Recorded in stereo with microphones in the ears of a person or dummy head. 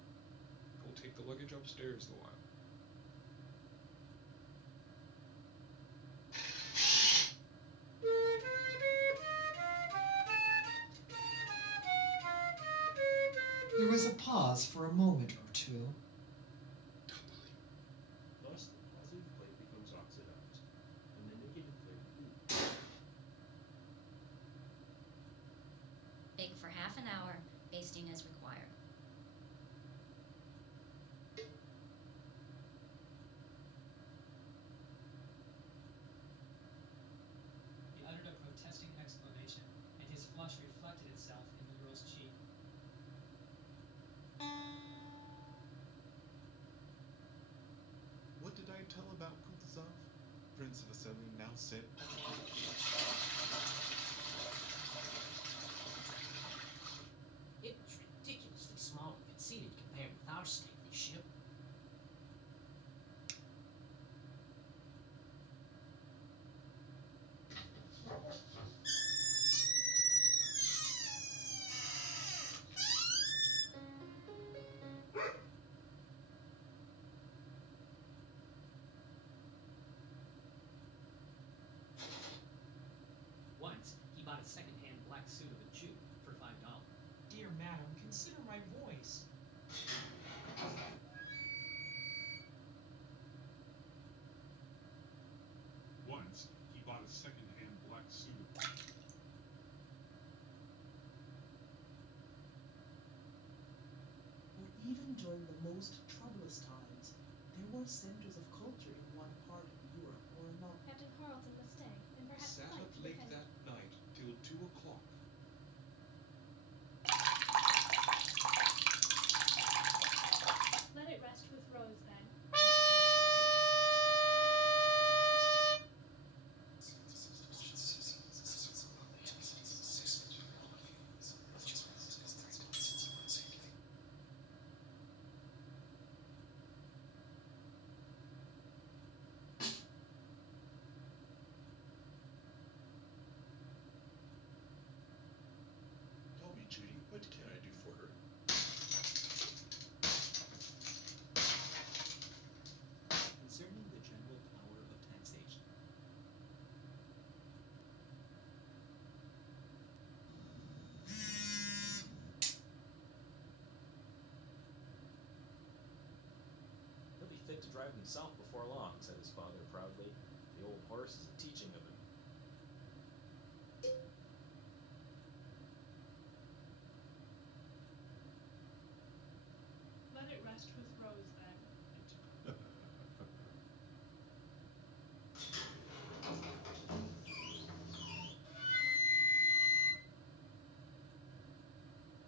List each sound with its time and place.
0.8 s a man speaking: 5° left (ahead or behind), 0.6 m
6.3 s a camera shutter: 55° left (ahead or behind), 2.5 m
8.0 s a flute: 55° right (ahead or behind), 1.6 m
13.8 s a woman speaking: 40° left (ahead or behind), 1.9 m
17.1 s whispering: 25° right (ahead or behind), 1.3 m
18.4 s a man speaking: 45° left (ahead or behind), 1.0 m
22.5 s a gunshot: 45° left (ahead or behind), 2.5 m
26.4 s a woman speaking: 50° right (ahead or behind), 1.0 m
31.4 s a cowbell: 15° right (ahead or behind), 0.6 m
37.9 s a man speaking: 35° right (ahead or behind), 2.5 m
44.4 s a guitar: 35° left (ahead or behind), 0.8 m
48.4 s a man speaking: 15° right (ahead or behind), 0.6 m
52.0 s a toilet flushing: 10° left (ahead or behind), 1.5 m
57.6 s a man speaking: 20° left (ahead or behind), 2 m
63.3 s a finger snap: 85° right, 0.8 m
67.5 s a squeak: 30° left (ahead or behind), 1.0 m
73.7 s a piano: 20° right (ahead or behind), 0.6 m
75.1 s a dog barking: 25° left (ahead or behind), 0.9 m
82.0 s a gunshot: 80° left, 2 m
83.6 s a man speaking: 15° right (ahead or behind), 1.2 m
87.3 s a woman speaking: 40° right (ahead or behind), 1.9 m
89.7 s a sliding door: 60° left (ahead or behind), 1.8 m
91.0 s a flute: 10° left (ahead or behind), 0.6 m
96.0 s a man speaking: 50° left (ahead or behind), 3 m
98.5 s a splash: 50° right (ahead or behind), 0.6 m
104.6 s a woman speaking: 15° left (ahead or behind), 1.5 m
110.9 s a woman speaking: 30° left (ahead or behind), 0.5 m
112.3 s a man speaking: 55° left (ahead or behind), 1.6 m
117.0 s dripping: 60° right (ahead or behind), 0.6 m
120.9 s a woman speaking: 40° left (ahead or behind), 1.5 m
122.5 s a trumpet: 15° left (ahead or behind), 1.5 m
126.8 s whispering: 50° left (ahead or behind), 0.8 m
132.7 s a microwave: 80° left, 2.5 m
139.6 s a snare drum: 45° left (ahead or behind), 1.8 m
146.4 s a man speaking: 5° left (ahead or behind), 1.4 m
148.5 s breaking glass: 60° left (ahead or behind), 0.9 m
153.4 s a man speaking: 35° right (ahead or behind), 1.5 m
160.3 s a phone buzzing: 60° left (ahead or behind), 0.6 m
162.4 s hammering: 30° right (ahead or behind), 0.7 m
167.2 s a man speaking: 15° left (ahead or behind), 0.6 m
173.8 s a cowbell: 50° left (ahead or behind), 1.3 m
180.1 s a woman speaking: 75° left (ahead or behind), 1.6 m
182.4 s laughter: 85° right, 0.9 m
185.3 s a sliding door: 80° left, 0.8 m
188.4 s a flute: 65° left (ahead or behind), 2 m